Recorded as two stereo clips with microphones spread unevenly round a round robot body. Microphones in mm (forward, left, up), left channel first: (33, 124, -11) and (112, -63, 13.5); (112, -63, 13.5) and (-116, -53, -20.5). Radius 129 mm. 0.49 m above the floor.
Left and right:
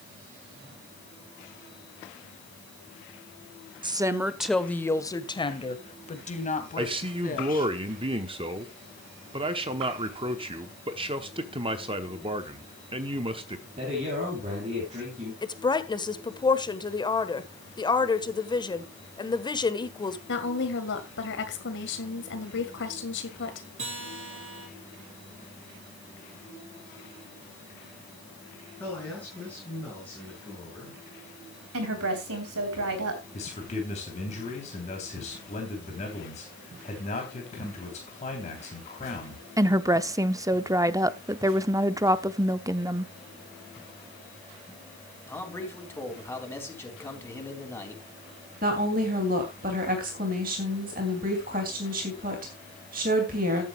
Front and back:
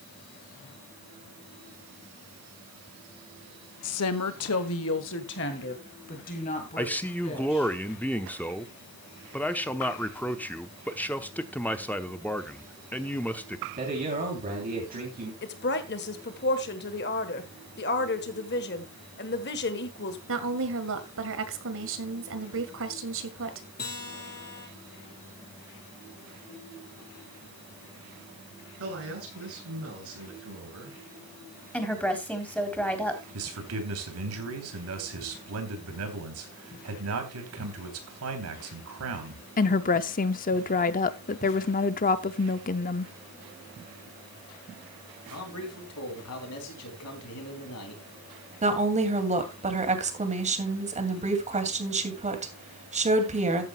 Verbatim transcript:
Simmer till the eels are tender, but do not break I see you fish. Glory in being so, but I shall not reproach you, but shall stick to my side of the bargain, and you must stick. Better your own brandy if drink you. Its brightness is proportioned to the ardor, the ardor to the vision, and the vision equals not only her look, but her exclamations and the brief questions she put. Shall I ask Miss Nelson to come over? And her breast seemed so dried up. His forgiveness of injuries, and thus his splendid benevolence, had not yet come to its climax and crown. And her breasts seemed so dried up that there was not a drop of milk in them. Tom briefly told of how the message had come to him in the night. Not only her look, but her exclamations and the brief questions she put, showed Pierre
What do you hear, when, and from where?
3.8 s a woman speaking: straight ahead, 1.2 m; by 7.7 s 70° left, 3.5 m
6.8 s a man speaking: 95° right, 1.0 m
13.8 s a man speaking: 135° right, 3.5 m
15.4 s a woman speaking: 50° left, 1.6 m
20.3 s a woman speaking: 145° left, 1.9 m
23.8 s a guitar: 50° right, 5.5 m
28.8 s a man speaking: 165° right, 7.5 m
31.7 s a woman speaking: 90° right, 3.5 m
33.3 s a man speaking: 175° left, 3.5 m
39.6 s a woman speaking: straight ahead, 0.7 m
45.3 s a man speaking: 35° left, 4.5 m
48.6 s a woman speaking: 125° right, 2.5 m